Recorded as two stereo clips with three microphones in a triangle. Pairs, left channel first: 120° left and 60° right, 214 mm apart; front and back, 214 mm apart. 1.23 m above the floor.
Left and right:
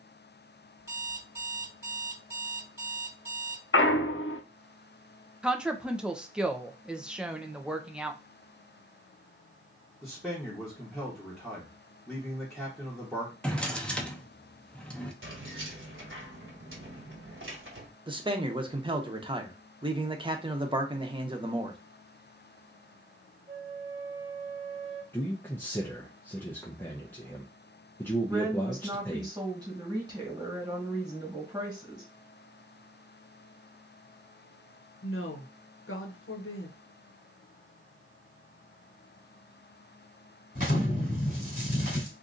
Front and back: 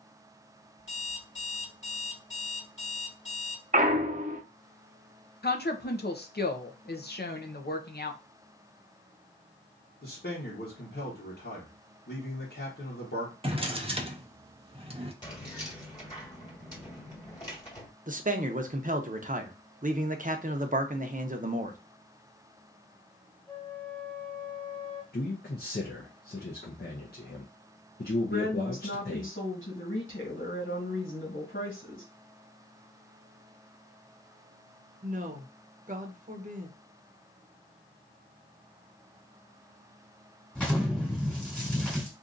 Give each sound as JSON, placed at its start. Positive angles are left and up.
{"t": 0.8, "sound": "an alarm clock", "azimuth_deg": 15, "distance_m": 1.5}
{"t": 3.7, "sound": "a clunk", "azimuth_deg": 130, "distance_m": 0.5}
{"t": 5.4, "sound": "a woman speaking", "azimuth_deg": 25, "distance_m": 0.6}
{"t": 10.0, "sound": "a man speaking", "azimuth_deg": 30, "distance_m": 1.1}
{"t": 13.4, "sound": "a drawer", "azimuth_deg": -160, "distance_m": 0.6}
{"t": 15.2, "sound": "keys jangling", "azimuth_deg": -70, "distance_m": 1.3}
{"t": 18.1, "sound": "a man speaking", "azimuth_deg": -125, "distance_m": 0.7}
{"t": 23.5, "sound": "a flute", "azimuth_deg": -70, "distance_m": 1.0}
{"t": 25.1, "sound": "a man speaking", "azimuth_deg": 40, "distance_m": 0.7}
{"t": 28.3, "sound": "a woman speaking", "azimuth_deg": 10, "distance_m": 1.7}
{"t": 35.0, "sound": "a woman speaking", "azimuth_deg": 130, "distance_m": 0.7}
{"t": 40.5, "sound": "an explosion", "azimuth_deg": 85, "distance_m": 1.6}